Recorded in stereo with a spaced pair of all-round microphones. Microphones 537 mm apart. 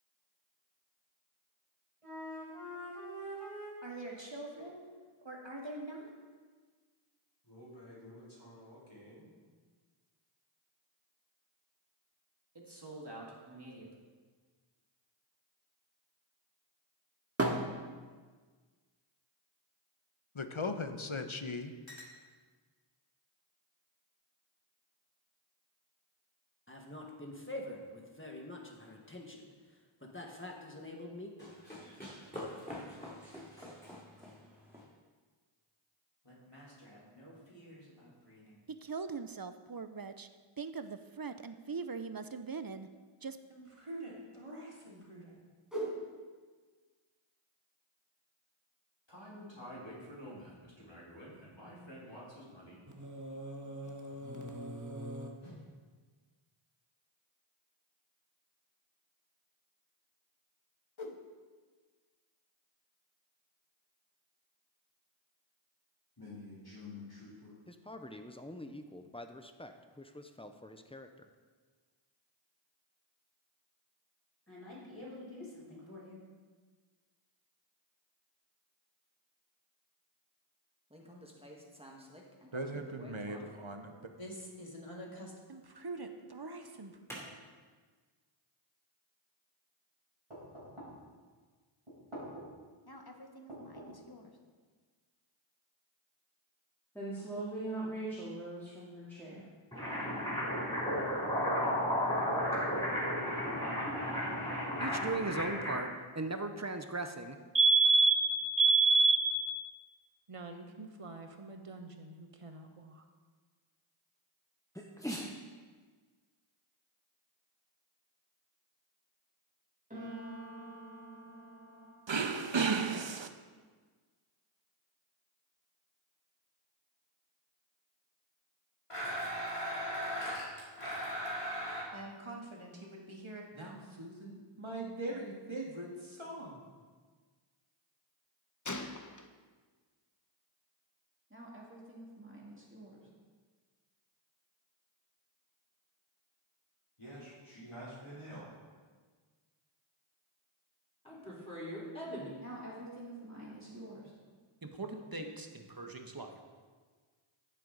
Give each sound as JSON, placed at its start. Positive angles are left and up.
{"t": 2.0, "sound": "a flute", "side_deg": -85, "distance_m": 4.0}
{"t": 3.8, "sound": "a woman speaking", "side_deg": -55, "distance_m": 1.9}
{"t": 7.4, "sound": "a man speaking", "side_deg": 45, "distance_m": 5.0}
{"t": 12.6, "sound": "a man speaking", "side_deg": -45, "distance_m": 1.9}
{"t": 17.4, "sound": "a thud", "side_deg": -25, "distance_m": 1.1}
{"t": 20.4, "sound": "a man speaking", "side_deg": 60, "distance_m": 0.8}
{"t": 21.9, "sound": "a clink", "side_deg": 45, "distance_m": 1.2}
{"t": 26.7, "sound": "a man speaking", "side_deg": 20, "distance_m": 1.5}
{"t": 31.4, "sound": "running footsteps", "side_deg": 20, "distance_m": 5.5}
{"t": 36.2, "sound": "a man speaking", "side_deg": 75, "distance_m": 4.5}
{"t": 38.7, "sound": "a woman speaking", "side_deg": -45, "distance_m": 0.5}
{"t": 43.5, "sound": "a woman speaking", "side_deg": -75, "distance_m": 2.5}
{"t": 45.7, "sound": "a whoosh", "side_deg": 0, "distance_m": 3.5}
{"t": 49.1, "sound": "a man speaking", "side_deg": 50, "distance_m": 4.5}
{"t": 52.9, "sound": "singing", "side_deg": -35, "distance_m": 1.0}
{"t": 55.4, "sound": "a whoosh", "side_deg": 75, "distance_m": 4.5}
{"t": 61.0, "sound": "a whoosh", "side_deg": 60, "distance_m": 1.0}
{"t": 66.2, "sound": "a man speaking", "side_deg": 45, "distance_m": 2.5}
{"t": 67.7, "sound": "a man speaking", "side_deg": 10, "distance_m": 0.5}
{"t": 74.5, "sound": "a woman speaking", "side_deg": 25, "distance_m": 4.5}
{"t": 80.9, "sound": "a man speaking", "side_deg": -10, "distance_m": 1.7}
{"t": 82.5, "sound": "a man speaking", "side_deg": -60, "distance_m": 1.0}
{"t": 84.2, "sound": "a woman speaking", "side_deg": 80, "distance_m": 2.0}
{"t": 85.5, "sound": "a woman speaking", "side_deg": -45, "distance_m": 0.7}
{"t": 87.1, "sound": "a clap", "side_deg": 5, "distance_m": 2.5}
{"t": 90.3, "sound": "knocking", "side_deg": -70, "distance_m": 4.0}
{"t": 92.8, "sound": "a woman speaking", "side_deg": 45, "distance_m": 1.3}
{"t": 97.0, "sound": "a woman speaking", "side_deg": 5, "distance_m": 2.0}
{"t": 99.7, "sound": "boiling", "side_deg": 5, "distance_m": 5.5}
{"t": 104.8, "sound": "a man speaking", "side_deg": -30, "distance_m": 0.7}
{"t": 107.5, "sound": "a fire alarm", "side_deg": -35, "distance_m": 1.2}
{"t": 110.3, "sound": "a woman speaking", "side_deg": -75, "distance_m": 1.1}
{"t": 114.8, "sound": "a sneeze", "side_deg": 5, "distance_m": 0.8}
{"t": 119.9, "sound": "a piano", "side_deg": -15, "distance_m": 2.5}
{"t": 122.1, "sound": "throat clearing", "side_deg": -55, "distance_m": 0.6}
{"t": 128.9, "sound": "a blender", "side_deg": 70, "distance_m": 3.5}
{"t": 131.9, "sound": "a woman speaking", "side_deg": -60, "distance_m": 1.5}
{"t": 133.5, "sound": "a man speaking", "side_deg": -60, "distance_m": 1.8}
{"t": 138.7, "sound": "a gunshot", "side_deg": 35, "distance_m": 0.7}
{"t": 141.3, "sound": "a woman speaking", "side_deg": -20, "distance_m": 2.0}
{"t": 147.0, "sound": "a man speaking", "side_deg": 75, "distance_m": 3.0}
{"t": 151.1, "sound": "a woman speaking", "side_deg": 10, "distance_m": 4.0}
{"t": 152.4, "sound": "a woman speaking", "side_deg": -30, "distance_m": 3.5}
{"t": 154.6, "sound": "a man speaking", "side_deg": -40, "distance_m": 0.9}